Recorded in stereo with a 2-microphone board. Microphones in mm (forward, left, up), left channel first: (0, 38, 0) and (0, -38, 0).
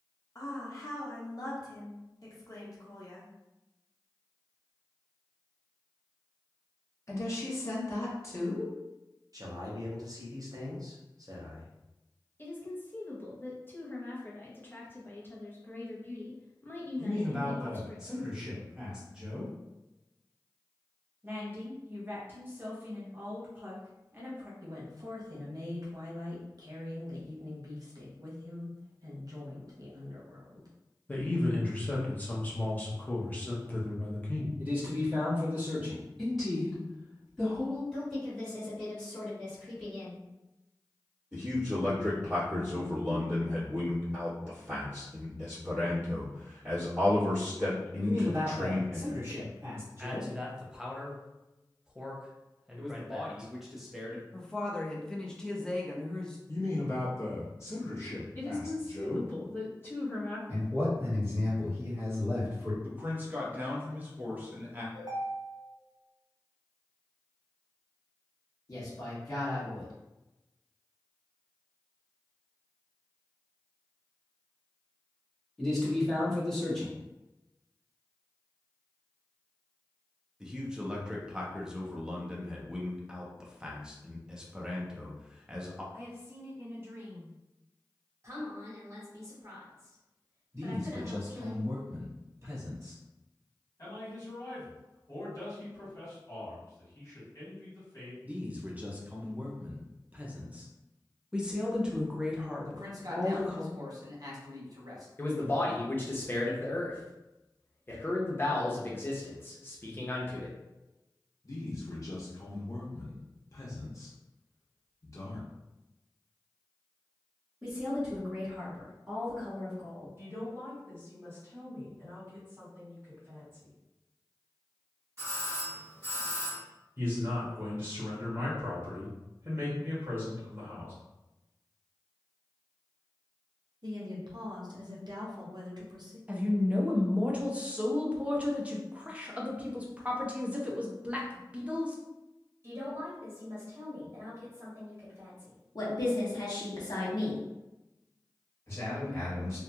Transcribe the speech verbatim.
Ah, how I loved him! exclaimed Kolya. And does she set that too? It is conceivable that two hermaphrodites attracted by each other's greater beauty might You mean unite and breed about the offspring. senatorship? Asked Joe. Landing, he wrapped himself in an old cloak and He approached. went forth in a May twilight, carrying the evening beefsteak with him, and joined the underworld. They even intercepted some small succors sent thither by the king. It is to be found for the searching. Indeed, the whole Don't think of this as a bit of sordidness creeping in. The huge electric placards over London had winked out the facts in Esperanto as Oliver stepped You mean into the about train the and senatorship? Asked Add Joe. to that the powder, pork, It and was the bread body bags. which despaired of. Her father had finished his egg and hers. You mean about the senatorship? It is Asked Joe. conceivable that two hermaphrodites. And what an example he has left for. The prince got down from his horse and a- Yes, by God, I would. It is to be found for the searching. The huge electric placards over London had winked out the facts in Esperanto as I have seen it in a dream. Come on and let's be surprised. But I These were couldn't help just feeling. common workmen, peasants. Am I his rival? Or does he profess arms that he should envy the fate? These were just common workmen, peasants. We sailed into a great harbor. The prince got All down the from his col- horse and asked leave to rest. It was the body which despaired of the earth. It heard the bowels of existence speaking unto it. These were just common workmen, peasants. Dark. We sailed into a great harbor, all the color of gold. If you don't like this, you must tell me, and I'll get something you could fancy. He is not going to surrender my property and make me a present of the house. The Indian paused, as if doubtful whether to proceed. Have you no immortal soul, Porter, that you crush other people's property as if it was black beetles? If you don't like this, you must tell me, then I'll get something you could fancy. What business has she beside me? It's Adam Adams.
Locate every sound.
0.3 s a woman speaking: 50° left (ahead or behind), 0.7 m
7.1 s a woman speaking: 40° left (ahead or behind), 0.6 m
9.3 s a man speaking: 50° right (ahead or behind), 0.7 m
12.4 s a woman speaking: 30° left (ahead or behind), 0.7 m
17.0 s a man speaking: 10° right (ahead or behind), 1.4 m
21.2 s a woman speaking: 25° right (ahead or behind), 0.7 m
24.6 s a woman speaking: 50° right (ahead or behind), 0.9 m
31.1 s a man speaking: 25° left (ahead or behind), 0.7 m
34.6 s a man speaking: 20° right (ahead or behind), 1.7 m
36.2 s a woman speaking: centre (ahead or behind), 1.4 m
37.9 s a woman speaking: 10° left (ahead or behind), 1.3 m
41.3 s a man speaking: 25° right (ahead or behind), 1.2 m
48.0 s a man speaking: 35° right (ahead or behind), 0.6 m
50.0 s a man speaking: 10° right (ahead or behind), 0.6 m
52.8 s a man speaking: centre (ahead or behind), 0.8 m
54.3 s a woman speaking: 10° left (ahead or behind), 0.6 m
56.5 s a man speaking: 40° left (ahead or behind), 1.0 m
58.4 s a woman speaking: 30° left (ahead or behind), 0.6 m
60.5 s a man speaking: 30° right (ahead or behind), 1.8 m
62.8 s a man speaking: 20° right (ahead or behind), 0.8 m
65.0 s a ringtone: 75° right (ahead or behind), 0.9 m
68.7 s a man speaking: 50° left (ahead or behind), 0.9 m
75.6 s a man speaking: 5° left (ahead or behind), 1.1 m
80.4 s a man speaking: 10° right (ahead or behind), 0.6 m
85.9 s a woman speaking: 30° right (ahead or behind), 1.9 m
88.2 s a woman speaking: 40° right (ahead or behind), 0.9 m
90.5 s a man speaking: 40° right (ahead or behind), 1.6 m
93.8 s a man speaking: 45° left (ahead or behind), 1.5 m
98.2 s a man speaking: 20° right (ahead or behind), 0.5 m
101.3 s a woman speaking: 10° right (ahead or behind), 0.5 m
102.7 s a man speaking: 55° right (ahead or behind), 0.9 m
105.2 s a man speaking: 30° left (ahead or behind), 0.6 m
111.4 s a man speaking: 45° left (ahead or behind), 0.7 m
117.6 s a woman speaking: 10° right (ahead or behind), 1.1 m
120.2 s a woman speaking: 30° right (ahead or behind), 1.8 m
125.2 s a doorbell: 35° right (ahead or behind), 1.8 m
127.0 s a man speaking: 30° right (ahead or behind), 0.9 m
133.8 s a woman speaking: 65° right (ahead or behind), 0.6 m
136.3 s a woman speaking: 15° right (ahead or behind), 0.5 m
142.6 s a woman speaking: 35° right (ahead or behind), 1.1 m
145.8 s a woman speaking: 60° left (ahead or behind), 0.8 m
148.7 s a man speaking: 35° left (ahead or behind), 1.3 m